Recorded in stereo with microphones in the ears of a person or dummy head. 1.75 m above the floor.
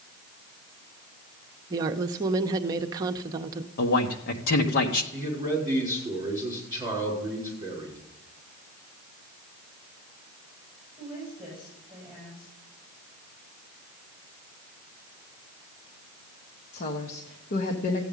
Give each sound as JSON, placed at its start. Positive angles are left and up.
{"t": 1.7, "sound": "a woman speaking", "side_deg": -25, "distance_m": 0.7}
{"t": 3.8, "sound": "a man speaking", "side_deg": 55, "distance_m": 1.5}
{"t": 5.1, "sound": "a man speaking", "side_deg": -20, "distance_m": 5.5}
{"t": 11.0, "sound": "a woman speaking", "side_deg": -10, "distance_m": 7.5}
{"t": 16.7, "sound": "a woman speaking", "side_deg": 45, "distance_m": 1.2}